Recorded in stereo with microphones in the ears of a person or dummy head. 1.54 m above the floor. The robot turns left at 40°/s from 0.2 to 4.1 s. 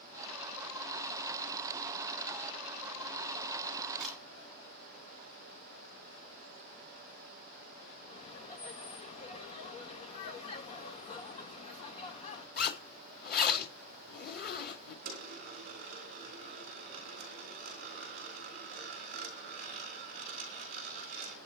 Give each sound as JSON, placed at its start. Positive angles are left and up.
{"t": 4.0, "sound": "a camera shutter", "side_deg": 0, "distance_m": 4.5}
{"t": 8.0, "sound": "laughter", "side_deg": 35, "distance_m": 1.7}
{"t": 12.6, "sound": "a zipper", "side_deg": 55, "distance_m": 3.0}
{"t": 15.1, "sound": "a dropped coin", "side_deg": -45, "distance_m": 3.5}